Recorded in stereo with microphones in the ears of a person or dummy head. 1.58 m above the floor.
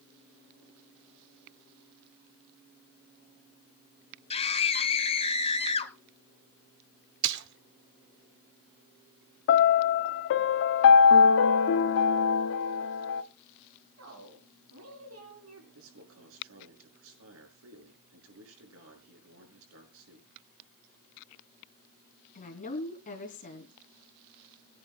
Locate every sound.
4.3 s a scream: 30° left (ahead or behind), 1.3 m
7.2 s a splash: 65° right (ahead or behind), 0.6 m
9.5 s a piano: 70° left (ahead or behind), 0.6 m
14.0 s a woman speaking: 85° right, 4 m
15.8 s a man speaking: 80° right, 5.5 m
22.4 s a woman speaking: 40° left (ahead or behind), 3 m